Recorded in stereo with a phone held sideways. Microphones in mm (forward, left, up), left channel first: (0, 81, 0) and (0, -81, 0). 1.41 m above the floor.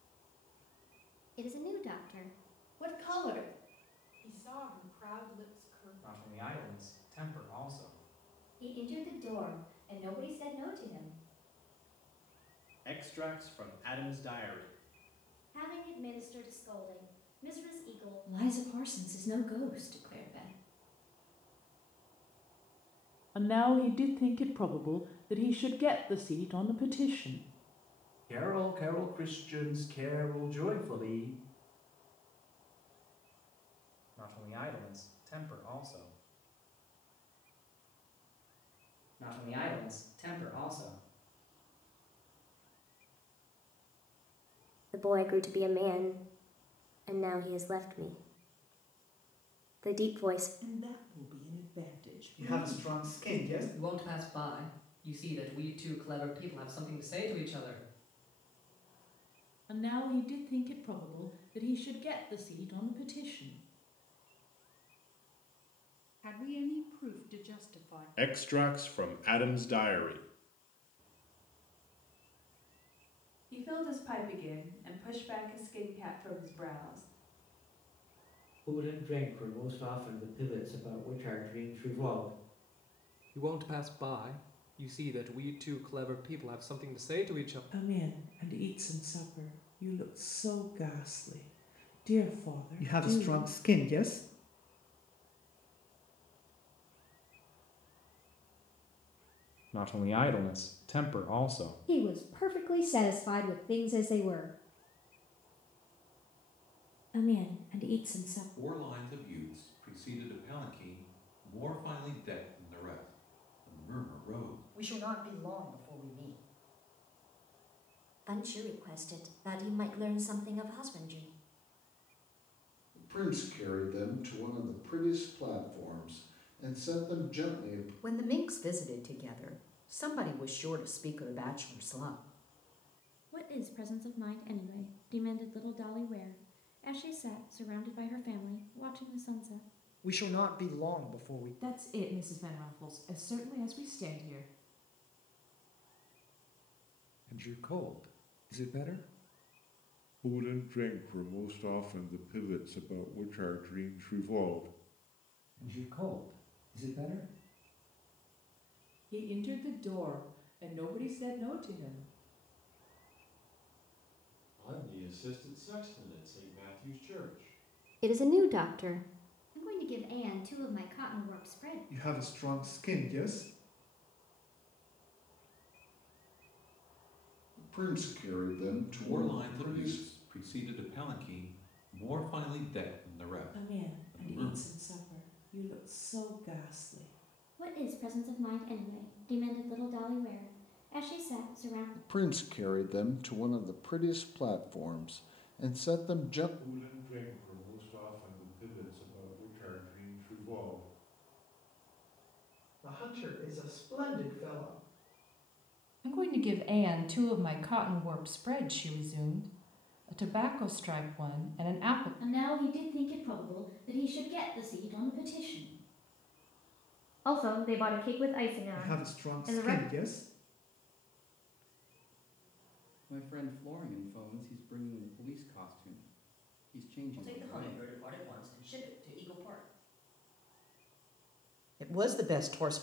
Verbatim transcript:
It is a new doctor. What color? He saw her proud lips curve. Not from the island's temper also. He entered the dorm, and nobody said no to him. Extracts from Adam's diary. Having administered a scolding, Mistress Eagle... Liza Parsons is no ghost, declared Beth. And now he did think it probable that he should get the seat on the petition. Carol, carol, Christians, carol joyfully. Not only idleness, temper also. Not only idleness, temper also. The boy grew to be a man, and now he has left me. The deep voice. And that will be an advantage. You have a strong skin, yes? You won't pass by. You see that we two clever people have something to say to each other. And now he did think it probable that he should get the seat on the petition. Had we any proof to justify? Extracts from Adam's diary. He filled his pipe again and pushed back his skin cap from his brows. Food and drink were most often the pivots about which our dreams revolved. You won't pass by. You see that we two clever people have something to say to each other. Come in and eat some supper. You look so ghastly. Dear father. You have a strong skin, yes? Not only idleness, temper also. He was perfectly satisfied with things as they were. Come in and eat some supper. Four lines of youths preceded a palanquin more finely decked than the rest. The murmur rose. We shall not be long before we meet. Fan Shu requested that he might learn something of husbandry. The prince carried them to one of the prettiest platforms and set them gently. When the minks visited together, somebody was sure to speak of the bachelor's love. What is presence of mind, anyway? Demanded little Dolly Ware, as she sat surrounded by her family, watching the sunset. We shall not be long before we... That's it, Missus Van Raffles, as certainly as we stand here. And you're cold. Is it better? Food and drink were most often the pivots about which our dreams revolved. And you're cold. Is it better? He entered the door, and nobody said no to him. I'm the assistant sexton at Saint Matthew's Church. It is a new doctor. I'm going to give Anne two of my cotton warp spread. You have a strong skin, yes? The prince carried them to four lines of youths preceded a palanquin more finely decked than the rest. Come in and eat some supper. You look so ghastly. What is presence of mind, anyway? Demanded little Dolly Ware, as she sat surrounded. The prince carried them to one of the prettiest platforms and set them gently. Food and drink were most often the pivots about which our dreams revolved. The hunter is a splendid fellow. I'm going to give Anne two of my cotton warp spreads, she resumed. A tobacco stripe one and an apple. And now he did think it probable that he should get the seat on the petition. Also, they bought a cake with icing on. You have a strong skin, yes? My friend Florian phones he's bringing the police costume. He's changing. We'll take the hummingbird apart at once and ship it to Eagle Park. It was the best horse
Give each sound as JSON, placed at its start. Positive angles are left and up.
{"t": 1.4, "sound": "a woman speaking", "side_deg": 65, "distance_m": 1.6}
{"t": 2.8, "sound": "a woman speaking", "side_deg": 55, "distance_m": 3.0}
{"t": 4.2, "sound": "a woman speaking", "side_deg": 40, "distance_m": 7.5}
{"t": 6.0, "sound": "a man speaking", "side_deg": 30, "distance_m": 5.5}
{"t": 8.6, "sound": "a woman speaking", "side_deg": 50, "distance_m": 7.0}
{"t": 12.8, "sound": "a man speaking", "side_deg": 20, "distance_m": 2.5}
{"t": 15.5, "sound": "a woman speaking", "side_deg": 70, "distance_m": 4.5}
{"t": 18.3, "sound": "a woman speaking", "side_deg": 80, "distance_m": 3.0}
{"t": 23.4, "sound": "a woman speaking", "side_deg": 10, "distance_m": 0.7}
{"t": 28.3, "sound": "a man speaking", "side_deg": 10, "distance_m": 4.0}
{"t": 34.2, "sound": "a man speaking", "side_deg": 20, "distance_m": 2.5}
{"t": 39.2, "sound": "a man speaking", "side_deg": 80, "distance_m": 4.5}
{"t": 44.9, "sound": "a woman speaking", "side_deg": -20, "distance_m": 0.9}
{"t": 50.6, "sound": "a woman speaking", "side_deg": -30, "distance_m": 2.0}
{"t": 52.4, "sound": "a man speaking", "side_deg": 25, "distance_m": 6.5}
{"t": 53.8, "sound": "a man speaking", "side_deg": 25, "distance_m": 6.5}
{"t": 59.7, "sound": "a woman speaking", "side_deg": 85, "distance_m": 1.8}
{"t": 66.2, "sound": "a woman speaking", "side_deg": 60, "distance_m": 1.8}
{"t": 68.2, "sound": "a man speaking", "side_deg": 60, "distance_m": 1.1}
{"t": 73.5, "sound": "a woman speaking", "side_deg": 20, "distance_m": 4.5}
{"t": 78.7, "sound": "a man speaking", "side_deg": 40, "distance_m": 5.0}
{"t": 83.3, "sound": "a man speaking", "side_deg": -20, "distance_m": 0.9}
{"t": 87.7, "sound": "a woman speaking", "side_deg": 70, "distance_m": 1.0}
{"t": 92.8, "sound": "a man speaking", "side_deg": 65, "distance_m": 0.8}
{"t": 99.7, "sound": "a man speaking", "side_deg": 35, "distance_m": 0.7}
{"t": 101.9, "sound": "a woman speaking", "side_deg": 30, "distance_m": 0.8}
{"t": 107.1, "sound": "a woman speaking", "side_deg": 55, "distance_m": 0.9}
{"t": 108.6, "sound": "a man speaking", "side_deg": 85, "distance_m": 3.5}
{"t": 114.8, "sound": "a man speaking", "side_deg": -10, "distance_m": 3.5}
{"t": 118.3, "sound": "a woman speaking", "side_deg": -15, "distance_m": 1.9}
{"t": 123.0, "sound": "a man speaking", "side_deg": 70, "distance_m": 5.0}
{"t": 128.0, "sound": "a woman speaking", "side_deg": 15, "distance_m": 1.5}
{"t": 133.3, "sound": "a woman speaking", "side_deg": 85, "distance_m": 1.3}
{"t": 140.0, "sound": "a man speaking", "side_deg": 80, "distance_m": 0.9}
{"t": 141.6, "sound": "a woman speaking", "side_deg": -10, "distance_m": 1.2}
{"t": 147.3, "sound": "a man speaking", "side_deg": 70, "distance_m": 1.0}
{"t": 150.2, "sound": "a man speaking", "side_deg": 70, "distance_m": 1.0}
{"t": 155.6, "sound": "a man speaking", "side_deg": -25, "distance_m": 1.8}
{"t": 159.1, "sound": "a woman speaking", "side_deg": -20, "distance_m": 3.5}
{"t": 164.6, "sound": "a man speaking", "side_deg": 35, "distance_m": 4.5}
{"t": 168.0, "sound": "a woman speaking", "side_deg": -20, "distance_m": 0.6}
{"t": 169.6, "sound": "a woman speaking", "side_deg": 80, "distance_m": 2.5}
{"t": 171.9, "sound": "a man speaking", "side_deg": 75, "distance_m": 2.5}
{"t": 177.6, "sound": "a man speaking", "side_deg": 60, "distance_m": 3.0}
{"t": 179.0, "sound": "a man speaking", "side_deg": 40, "distance_m": 2.0}
{"t": 183.5, "sound": "a woman speaking", "side_deg": 45, "distance_m": 1.5}
{"t": 187.6, "sound": "a woman speaking", "side_deg": 45, "distance_m": 3.0}
{"t": 191.9, "sound": "a man speaking", "side_deg": 35, "distance_m": 0.7}
{"t": 196.6, "sound": "a man speaking", "side_deg": 40, "distance_m": 6.0}
{"t": 202.8, "sound": "a woman speaking", "side_deg": 35, "distance_m": 5.5}
{"t": 206.0, "sound": "a woman speaking", "side_deg": -30, "distance_m": 1.3}
{"t": 212.2, "sound": "a woman speaking", "side_deg": 70, "distance_m": 3.5}
{"t": 217.2, "sound": "a woman speaking", "side_deg": 15, "distance_m": 1.4}
{"t": 218.8, "sound": "a man speaking", "side_deg": 70, "distance_m": 1.3}
{"t": 223.1, "sound": "a man speaking", "side_deg": 65, "distance_m": 2.5}
{"t": 227.2, "sound": "a man speaking", "side_deg": 30, "distance_m": 8.0}
{"t": 231.8, "sound": "a man speaking", "side_deg": -25, "distance_m": 1.2}